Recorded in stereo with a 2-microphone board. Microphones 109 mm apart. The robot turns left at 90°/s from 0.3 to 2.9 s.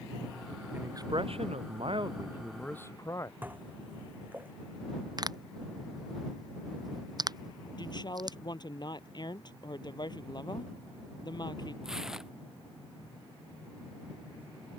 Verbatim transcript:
An expression of mildly humorous surprise. Did Charlotte want a knight-errant or a devoted lover? The Marquis.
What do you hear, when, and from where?
0.7 s a man speaking: 15° right; by 3.3 s 150° left
3.4 s dishes clattering: 15° right (ahead or behind)
5.2 s a pop: 40° right (ahead or behind)
7.8 s a woman speaking: 45° left (ahead or behind)
11.8 s tearing paper: 5° right (ahead or behind)